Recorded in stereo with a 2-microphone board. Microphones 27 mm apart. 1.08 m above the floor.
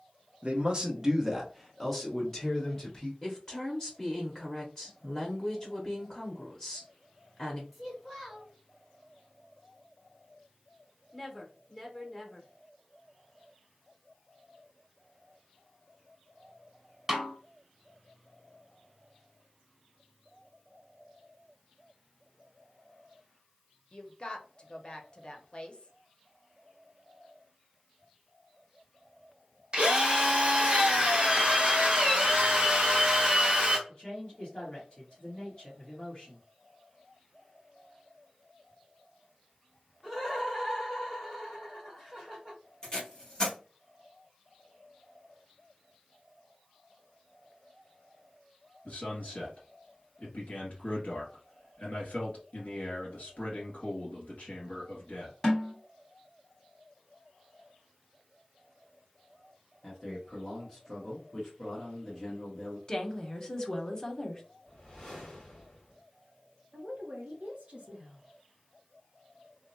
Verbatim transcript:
They mustn't do that, else it would tear them to pieces. If terms be incorrect, language will be incongruous. And if never, never, never. You've got to go back to that place. The change is directed to the nature of emotion. The sun set. It began to grow dark, and I felt in the air the spreading cold of the chamber of death. After a prolonged struggle, which brought on the general bill, Danglars as well as others. I wonder where he is just now.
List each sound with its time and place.
0.4 s a man speaking: 40° right (ahead or behind), 0.7 m; by 3.1 s 25° left (ahead or behind), 1.6 m
3.2 s a woman speaking: 20° left (ahead or behind), 0.6 m
7.7 s a child speaking: 5° left (ahead or behind), 1.3 m
11.1 s a woman speaking: 5° right (ahead or behind), 0.7 m
17.1 s a snare drum: 20° right (ahead or behind), 0.7 m
23.9 s a woman speaking: 35° left (ahead or behind), 0.5 m
29.7 s a drill: 35° right (ahead or behind), 0.8 m
33.9 s a man speaking: 30° left (ahead or behind), 1.3 m
40.0 s laughter: 15° left (ahead or behind), 1.4 m
42.8 s tape being pulled: 25° left (ahead or behind), 1.3 m
48.9 s a man speaking: 65° left (ahead or behind), 1.8 m
55.4 s a snare drum: 15° left (ahead or behind), 1.9 m
59.8 s a man speaking: 25° left (ahead or behind), 1.0 m
62.9 s a woman speaking: 25° left (ahead or behind), 0.6 m
64.7 s a whoosh: 35° left (ahead or behind), 1.6 m
66.7 s a woman speaking: 50° right (ahead or behind), 0.7 m